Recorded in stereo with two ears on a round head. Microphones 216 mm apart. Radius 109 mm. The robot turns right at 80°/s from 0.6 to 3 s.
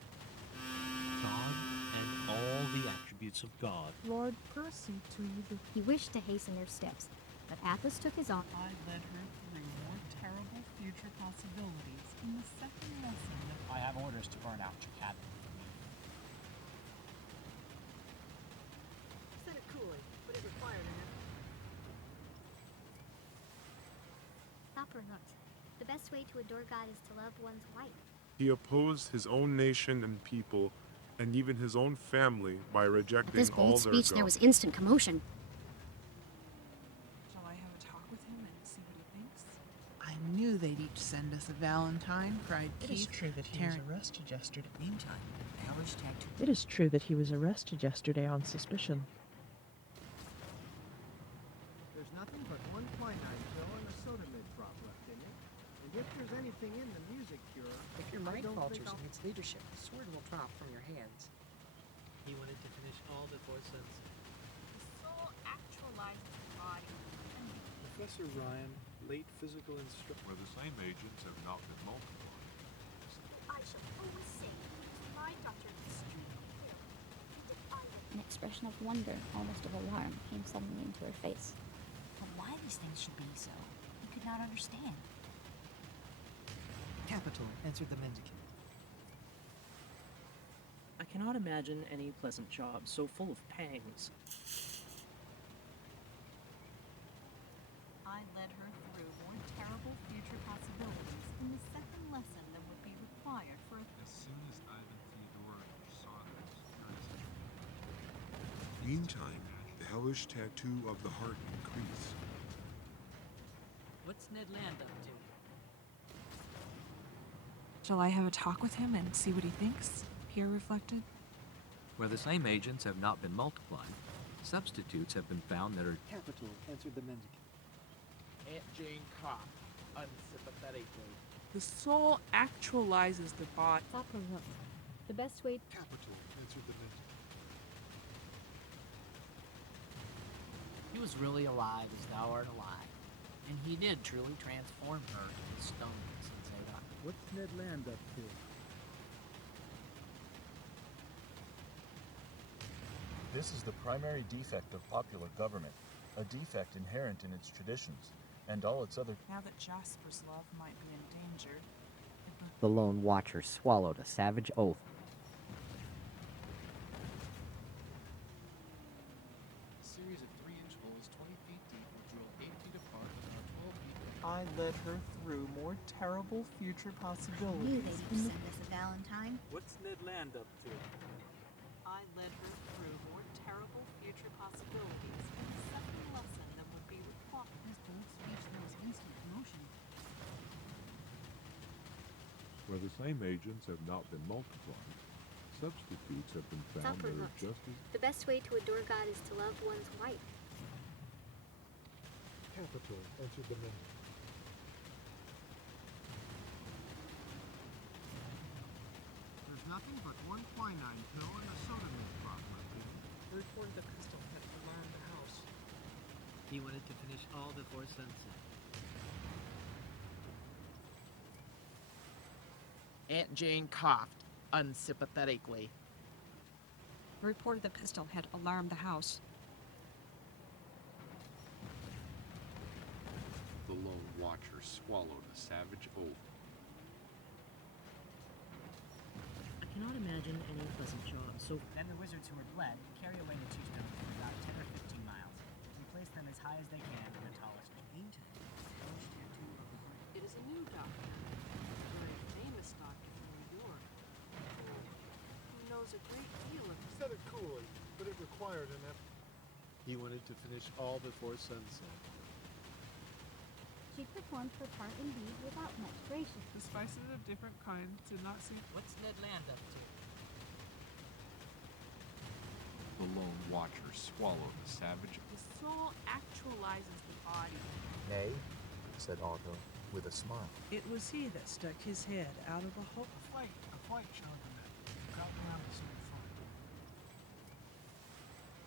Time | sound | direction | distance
1.2 | a man speaking | 115° right | ?
4.0 | a woman speaking | 15° right (ahead or behind) | ?
5.8 | a woman speaking | 60° left (ahead or behind) | ?
8.5 | a woman speaking | 35° right (ahead or behind) | ?
13.7 | a man speaking | 20° right (ahead or behind) | ?
19.4 | a man speaking | 60° right (ahead or behind) | ?
24.8 | a woman speaking | 55° left (ahead or behind) | ?
28.4 | a man speaking | 55° right (ahead or behind) | ?
33.3 | a woman speaking | 60° right (ahead or behind) | ?
37.3 | a woman speaking | 65° right (ahead or behind) | ?
40.0 | a woman speaking | 55° right (ahead or behind) | ?
42.8 | a woman speaking | 35° right (ahead or behind) | ?
44.8 | a man speaking | 70° left (ahead or behind) | ?
46.4 | a woman speaking | 5° left (ahead or behind) | ?
52.0 | a man speaking | 60° left (ahead or behind) | ?
58.0 | a man speaking | 45° right (ahead or behind) | ?
62.2 | a man speaking | 65° right (ahead or behind) | ?
64.7 | a woman speaking | 70° left (ahead or behind) | ?
67.8 | a man speaking | 40° left (ahead or behind) | ?
70.2 | a man speaking | 75° left (ahead or behind) | ?
73.3 | a woman speaking | 65° left (ahead or behind) | ?
78.1 | a woman speaking | 25° right (ahead or behind) | ?
82.2 | a man speaking | 90° left | ?
87.1 | a man speaking | 80° right | ?
91.0 | a woman speaking | 40° right (ahead or behind) | ?
94.3 | an explosion | 25° right (ahead or behind) | ?
98.0 | a woman speaking | 75° left (ahead or behind) | ?
104.0 | a man speaking | 85° left | ?
108.8 | a man speaking | 50° left (ahead or behind) | ?
114.0 | a man speaking | 60° left (ahead or behind) | ?
117.8 | a woman speaking | 70° right (ahead or behind) | ?
122.0 | a man speaking | 70° left (ahead or behind) | ?
126.1 | a man speaking | centre (ahead or behind) | ?
128.4 | a woman speaking | 5° left (ahead or behind) | ?
131.5 | a woman speaking | 40° right (ahead or behind) | ?
133.9 | a woman speaking | 20° left (ahead or behind) | ?
135.7 | a man speaking | 85° left | ?
140.9 | a man speaking | 85° right | ?
147.0 | a man speaking | 10° left (ahead or behind) | ?
153.3 | a man speaking | 15° right (ahead or behind) | ?
159.3 | a woman speaking | 85° left | ?
162.6 | a man speaking | 10° right (ahead or behind) | ?
169.8 | a man speaking | 85° left | ?
174.2 | a woman speaking | 15° left (ahead or behind) | ?
177.3 | a woman speaking | 50° right (ahead or behind) | ?
179.5 | a man speaking | 10° left (ahead or behind) | ?
181.8 | a woman speaking | 80° left | ?
187.5 | a woman speaking | 80° left | ?
192.7 | a man speaking | 35° left (ahead or behind) | ?
196.8 | a woman speaking | 45° right (ahead or behind) | ?
202.5 | a man speaking | 30° left (ahead or behind) | ?
209.5 | a man speaking | 80° left | ?
213.3 | a woman speaking | 55° left (ahead or behind) | ?
216.5 | a man speaking | 5° left (ahead or behind) | ?
223.1 | a woman speaking | 55° left (ahead or behind) | ?
227.2 | a woman speaking | 60° left (ahead or behind) | ?
233.7 | a man speaking | 55° right (ahead or behind) | ?
239.6 | a woman speaking | 30° left (ahead or behind) | ?
241.7 | a man speaking | 60° left (ahead or behind) | ?
247.9 | a man speaking | 35° left (ahead or behind) | ?
250.1 | a woman speaking | 65° left (ahead or behind) | ?
256.9 | a man speaking | centre (ahead or behind) | ?
259.9 | a man speaking | 15° left (ahead or behind) | ?
263.9 | a woman speaking | 10° right (ahead or behind) | ?
266.5 | a woman speaking | 65° left (ahead or behind) | ?
268.7 | a man speaking | 80° right | ?
273.0 | a man speaking | 80° left | ?
275.3 | a woman speaking | 50° right (ahead or behind) | ?
278.0 | a man speaking | 15° right (ahead or behind) | ?
280.7 | a woman speaking | 40° left (ahead or behind) | ?
283.1 | a man speaking | 70° left (ahead or behind) | ?